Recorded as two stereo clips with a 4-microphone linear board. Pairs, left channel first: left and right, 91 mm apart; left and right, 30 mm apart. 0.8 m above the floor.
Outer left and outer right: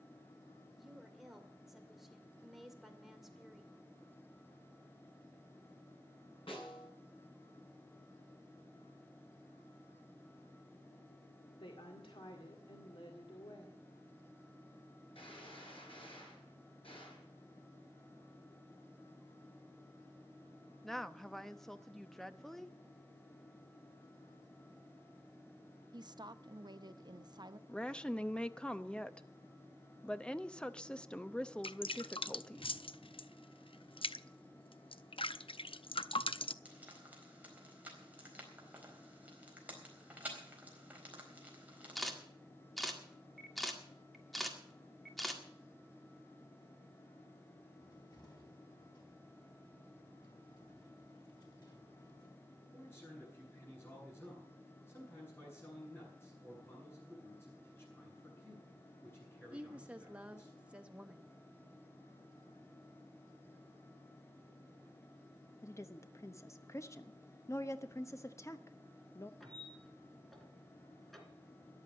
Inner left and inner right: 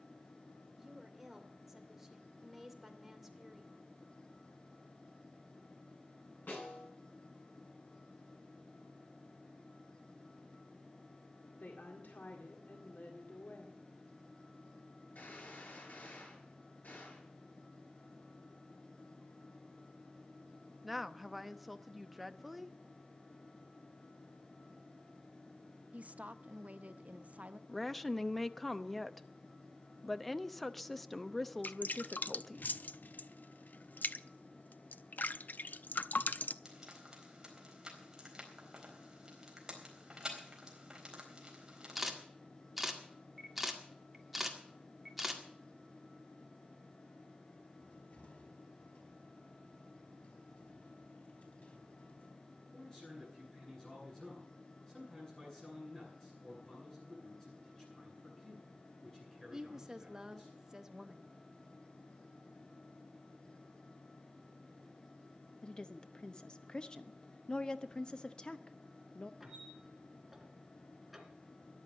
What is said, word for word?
"You are ill," said Lucian, amazed by the man's fury. They untied it and led it away. "Now, have I insulted you dreadfully?" He stopped and waited in silence. "Rationing may come yet, but any such system bristles with difficulties. Boris earned a few pennies all his own, sometimes by selling nuts or bundles of the roots of pitch pine for kindling, which he carried He who on says love says woman. But it isn't the Princess of Christian, nor yet the Princess of Tech. Nope.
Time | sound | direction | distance
0.8 | a woman speaking | 5° right (ahead or behind) | 2.5 m
6.5 | a snare drum | 80° left | 9.5 m
11.6 | a woman speaking | 75° left (ahead or behind) | 1.9 m
15.2 | a gunshot | 80° left | 8.5 m
20.8 | a woman speaking | 5° left (ahead or behind) | 0.7 m
25.9 | a woman speaking | 50° right (ahead or behind) | 0.6 m
27.7 | a woman speaking | 10° left (ahead or behind) | 0.7 m
31.6 | dripping | 75° left (ahead or behind) | 0.5 m
36.6 | frying | 20° right (ahead or behind) | 4 m
42.0 | a camera shutter | centre (ahead or behind) | 1.8 m
47.8 | a cupboard door | 50° left (ahead or behind) | 4 m
52.7 | a man speaking | 25° left (ahead or behind) | 8.5 m
59.5 | a woman speaking | 15° right (ahead or behind) | 1.1 m
65.6 | a woman speaking | 30° left (ahead or behind) | 0.9 m
69.4 | a squeak | centre (ahead or behind) | 2.5 m